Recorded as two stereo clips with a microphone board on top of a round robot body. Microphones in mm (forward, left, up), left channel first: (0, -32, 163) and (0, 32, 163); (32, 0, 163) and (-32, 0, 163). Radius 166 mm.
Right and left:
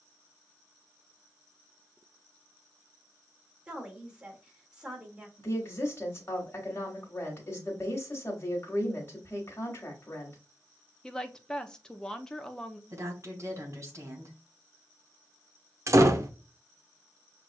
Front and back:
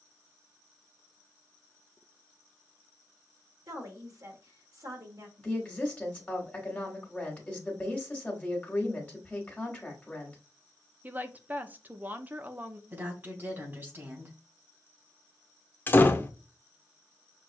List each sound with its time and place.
3.7 s a woman speaking: 165° left, 2.5 m
5.4 s a woman speaking: 65° right, 1.8 m
11.0 s a woman speaking: 160° right, 0.8 m
12.9 s a woman speaking: 130° left, 2 m
15.9 s a door slam: 60° left, 0.9 m